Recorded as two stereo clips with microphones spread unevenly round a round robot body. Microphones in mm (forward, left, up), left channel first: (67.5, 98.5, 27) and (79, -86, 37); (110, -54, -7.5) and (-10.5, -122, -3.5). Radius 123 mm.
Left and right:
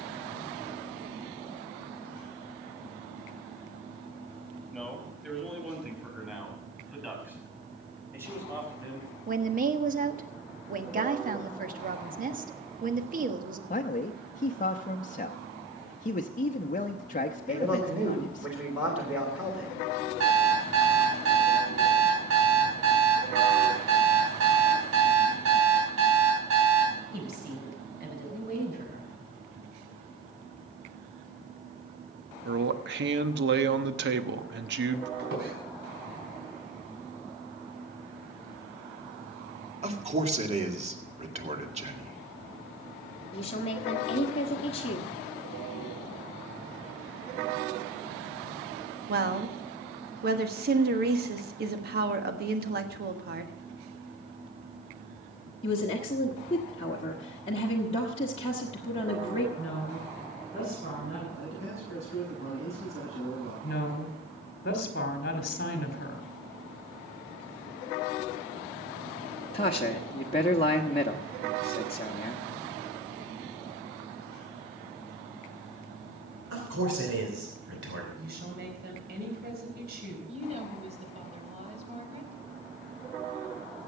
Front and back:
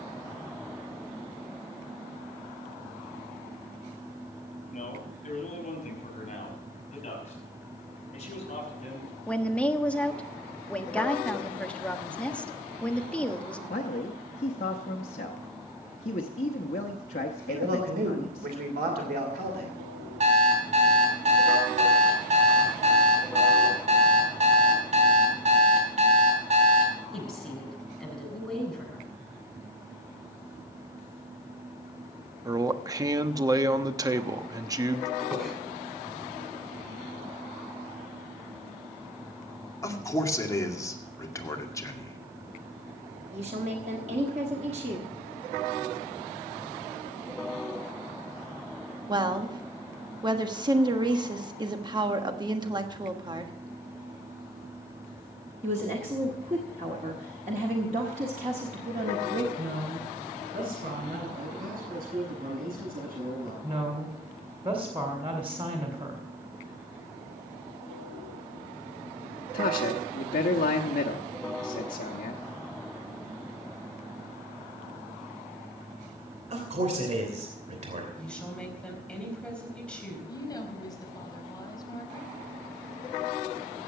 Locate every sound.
4.7 s a man speaking: 5° left, 5 m; by 9.2 s 10° right, 6.5 m
9.3 s a woman speaking: 50° right, 1.4 m
13.7 s a man speaking: 60° left, 0.8 m
17.5 s a man speaking: 170° right, 3 m
20.2 s an alarm clock: 115° right, 4 m
27.1 s a woman speaking: 60° right, 8.5 m
32.5 s a man speaking: 90° right, 1.0 m
35.2 s a squeak: 60° right, 4.5 m
39.8 s a man speaking: 35° right, 2.5 m
43.3 s a woman speaking: 150° left, 1.4 m
49.1 s a woman speaking: 100° right, 1.4 m
55.6 s a woman speaking: 155° left, 1.2 m
59.6 s a woman speaking: 145° right, 9 m
61.4 s a man speaking: 150° right, 7 m
63.6 s a woman speaking: 140° left, 1.8 m
69.5 s a man speaking: 35° left, 1.0 m
76.5 s a man speaking: 115° right, 3 m
78.2 s a woman speaking: 55° right, 4 m
80.3 s a woman speaking: 30° right, 4 m